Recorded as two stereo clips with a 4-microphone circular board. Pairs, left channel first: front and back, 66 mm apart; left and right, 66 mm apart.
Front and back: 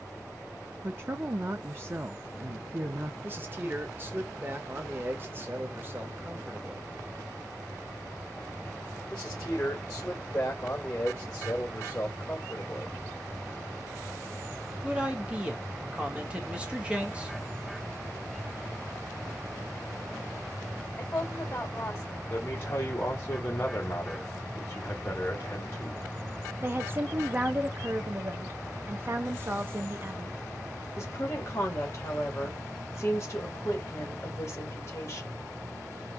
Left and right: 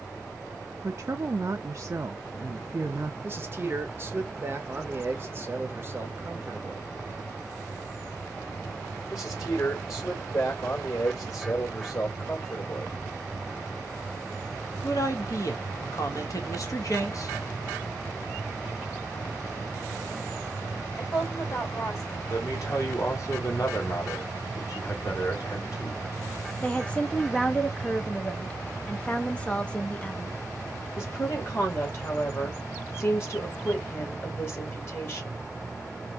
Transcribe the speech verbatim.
But trouble not yourself, and fear nothing. Missus Teeter slipped back on the eggs and settled herself comfortably. Missus Teeter slipped back on the eggs and settled herself comfortably. Good idea, commented Mister Jenks. I told him about Rosie. Let me tell you also of another matter, which you had better attend to. They had simply rounded a curve in the road, and found themselves in the avenue. His prudent conduct, however, seems to acquit him of this imputation.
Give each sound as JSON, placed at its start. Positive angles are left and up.
{"t": 0.8, "sound": "a woman speaking", "azimuth_deg": -130, "distance_m": 0.5}
{"t": 3.2, "sound": "a man speaking", "azimuth_deg": -130, "distance_m": 1.1}
{"t": 9.1, "sound": "a man speaking", "azimuth_deg": 55, "distance_m": 3.0}
{"t": 14.8, "sound": "a man speaking", "azimuth_deg": 110, "distance_m": 1.5}
{"t": 21.0, "sound": "a woman speaking", "azimuth_deg": 45, "distance_m": 3.0}
{"t": 22.3, "sound": "a man speaking", "azimuth_deg": 55, "distance_m": 2.0}
{"t": 26.6, "sound": "a woman speaking", "azimuth_deg": 150, "distance_m": 0.8}
{"t": 31.0, "sound": "a woman speaking", "azimuth_deg": 45, "distance_m": 2.0}